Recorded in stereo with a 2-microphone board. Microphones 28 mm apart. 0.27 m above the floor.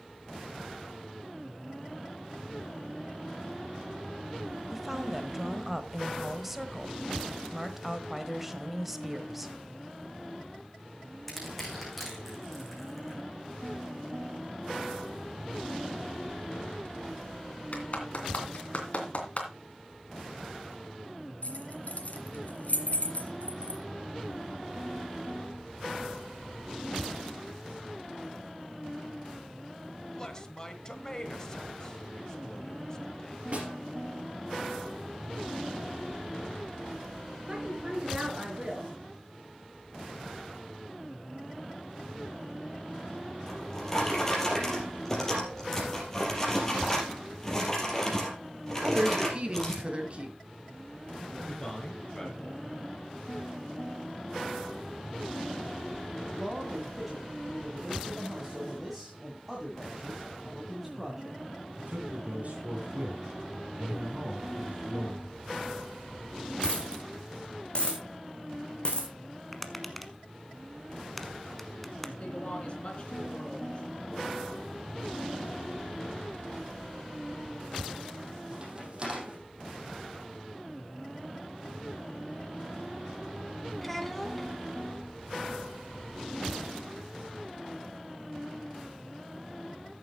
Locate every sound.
4.7 s a woman speaking: 5° right (ahead or behind), 1.2 m
11.3 s crushing: 5° left (ahead or behind), 4 m
17.7 s a clap: 50° left (ahead or behind), 2.5 m
21.4 s keys jangling: 60° left (ahead or behind), 1.9 m
30.1 s a man speaking: 25° left (ahead or behind), 1.3 m
33.5 s a snare drum: 50° right (ahead or behind), 3.5 m
37.5 s a woman speaking: 25° right (ahead or behind), 3.5 m
43.5 s a drawer: 15° left (ahead or behind), 4 m
48.8 s a woman speaking: 45° right (ahead or behind), 2 m
51.2 s a man speaking: 15° left (ahead or behind), 4 m
56.3 s a man speaking: 5° right (ahead or behind), 1.9 m
61.8 s a man speaking: 55° right (ahead or behind), 2.5 m
66.6 s a dropped coin: 40° left (ahead or behind), 2.5 m
69.5 s tapping: 5° left (ahead or behind), 0.9 m
72.2 s a woman speaking: 40° left (ahead or behind), 3.5 m
78.5 s a crack: 30° right (ahead or behind), 4.5 m
83.8 s a child speaking: 5° left (ahead or behind), 1.4 m